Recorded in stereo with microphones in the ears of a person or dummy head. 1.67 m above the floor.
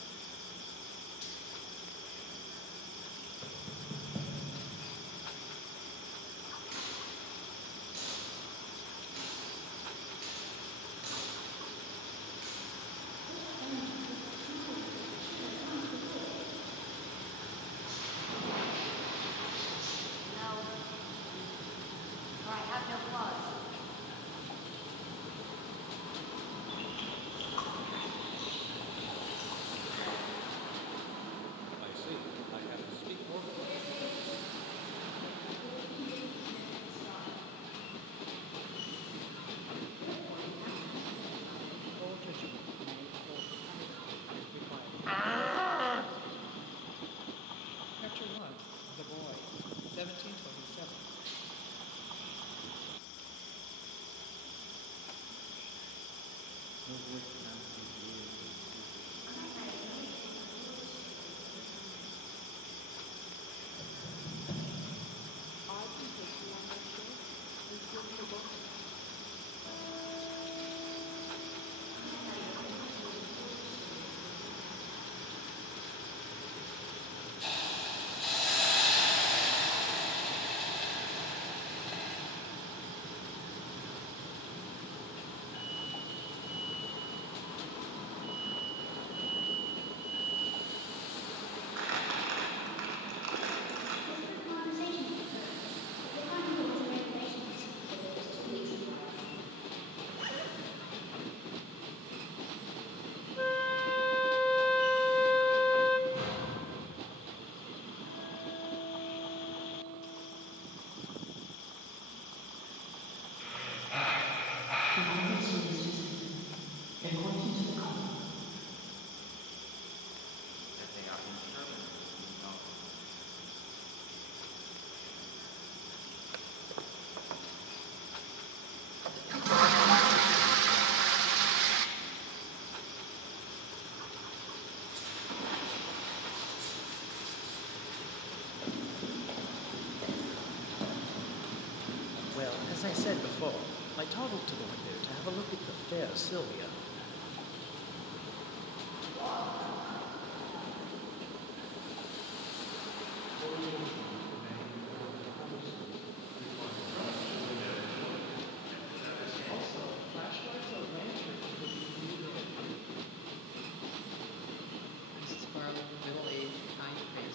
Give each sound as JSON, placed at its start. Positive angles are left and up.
{"t": 1.2, "sound": "keys jangling", "side_deg": 65, "distance_m": 3.5}
{"t": 3.4, "sound": "knocking", "side_deg": -10, "distance_m": 1.7}
{"t": 6.7, "sound": "a dropped coin", "side_deg": -60, "distance_m": 4.5}
{"t": 13.3, "sound": "a woman speaking", "side_deg": -35, "distance_m": 2.5}
{"t": 17.8, "sound": "a squeak", "side_deg": -65, "distance_m": 5.0}
{"t": 20.2, "sound": "a woman speaking", "side_deg": -10, "distance_m": 1.5}
{"t": 26.7, "sound": "chewing", "side_deg": 30, "distance_m": 1.4}
{"t": 31.8, "sound": "a man speaking", "side_deg": -45, "distance_m": 0.8}
{"t": 33.5, "sound": "a woman speaking", "side_deg": 30, "distance_m": 1.7}
{"t": 40.0, "sound": "a woman speaking", "side_deg": 70, "distance_m": 1.7}
{"t": 41.9, "sound": "a man speaking", "side_deg": -40, "distance_m": 0.8}
{"t": 45.1, "sound": "a shout", "side_deg": 5, "distance_m": 0.6}
{"t": 48.0, "sound": "a woman speaking", "side_deg": 45, "distance_m": 0.7}
{"t": 51.2, "sound": "tearing paper", "side_deg": -55, "distance_m": 4.5}
{"t": 56.9, "sound": "a man speaking", "side_deg": -45, "distance_m": 0.5}
{"t": 59.3, "sound": "a woman speaking", "side_deg": -80, "distance_m": 3.0}
{"t": 63.8, "sound": "knocking", "side_deg": 45, "distance_m": 4.5}
{"t": 65.7, "sound": "a woman speaking", "side_deg": 30, "distance_m": 0.5}
{"t": 69.6, "sound": "a guitar", "side_deg": 30, "distance_m": 2.5}
{"t": 71.9, "sound": "a woman speaking", "side_deg": -55, "distance_m": 3.5}
{"t": 77.4, "sound": "a hiss", "side_deg": 5, "distance_m": 5.5}
{"t": 85.5, "sound": "an alarm", "side_deg": 25, "distance_m": 5.5}
{"t": 91.8, "sound": "crumpling", "side_deg": -70, "distance_m": 1.3}
{"t": 94.1, "sound": "a woman speaking", "side_deg": 55, "distance_m": 3.0}
{"t": 97.9, "sound": "a woman speaking", "side_deg": -45, "distance_m": 5.5}
{"t": 100.0, "sound": "a zipper", "side_deg": -45, "distance_m": 0.7}
{"t": 103.4, "sound": "a flute", "side_deg": 10, "distance_m": 0.6}
{"t": 106.1, "sound": "a whoosh", "side_deg": -40, "distance_m": 3.0}
{"t": 108.0, "sound": "a guitar", "side_deg": -75, "distance_m": 4.5}
{"t": 113.4, "sound": "breathing", "side_deg": 0, "distance_m": 1.5}
{"t": 115.0, "sound": "a woman speaking", "side_deg": -25, "distance_m": 2.0}
{"t": 120.8, "sound": "a man speaking", "side_deg": 70, "distance_m": 1.3}
{"t": 126.3, "sound": "a toilet flushing", "side_deg": -65, "distance_m": 0.5}
{"t": 134.9, "sound": "a squeak", "side_deg": -50, "distance_m": 1.3}
{"t": 138.3, "sound": "running footsteps", "side_deg": 5, "distance_m": 2.5}
{"t": 142.3, "sound": "a man speaking", "side_deg": 20, "distance_m": 0.6}
{"t": 149.1, "sound": "laughter", "side_deg": -10, "distance_m": 3.0}
{"t": 153.3, "sound": "a man speaking", "side_deg": 10, "distance_m": 3.0}
{"t": 156.9, "sound": "a man speaking", "side_deg": -60, "distance_m": 3.0}
{"t": 159.5, "sound": "a woman speaking", "side_deg": 25, "distance_m": 1.3}
{"t": 165.2, "sound": "a man speaking", "side_deg": 75, "distance_m": 0.9}